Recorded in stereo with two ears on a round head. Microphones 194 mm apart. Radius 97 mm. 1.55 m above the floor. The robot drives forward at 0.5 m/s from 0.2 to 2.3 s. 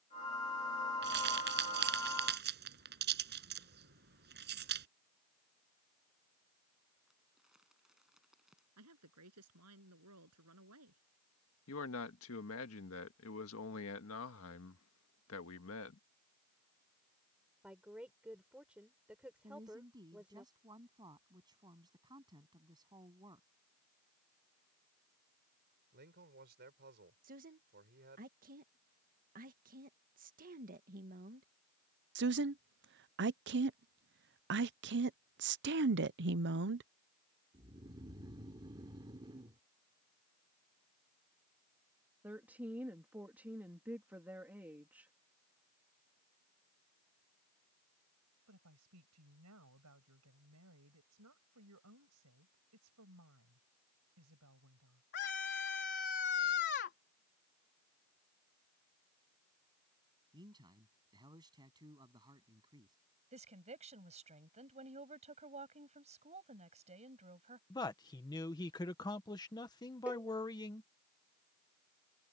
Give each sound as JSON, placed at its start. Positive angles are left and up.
{"t": 1.0, "sound": "keys jangling", "side_deg": -55}
{"t": 7.1, "sound": "crumpling", "side_deg": 0}
{"t": 8.8, "sound": "a woman speaking", "side_deg": -80}
{"t": 11.7, "sound": "a man speaking", "side_deg": 70}
{"t": 17.6, "sound": "a woman speaking", "side_deg": -5}
{"t": 19.4, "sound": "a woman speaking", "side_deg": -20}
{"t": 25.9, "sound": "a man speaking", "side_deg": -50}
{"t": 27.2, "sound": "a woman speaking", "side_deg": -40}
{"t": 32.1, "sound": "a woman speaking", "side_deg": -55}
{"t": 37.5, "sound": "snoring", "side_deg": -20}
{"t": 42.2, "sound": "a woman speaking", "side_deg": -10}
{"t": 48.5, "sound": "a woman speaking", "side_deg": -85}
{"t": 55.1, "sound": "a scream", "side_deg": 50}
{"t": 60.3, "sound": "a man speaking", "side_deg": -20}
{"t": 63.3, "sound": "a woman speaking", "side_deg": -30}
{"t": 67.7, "sound": "a man speaking", "side_deg": 20}
{"t": 70.1, "sound": "a cowbell", "side_deg": -5}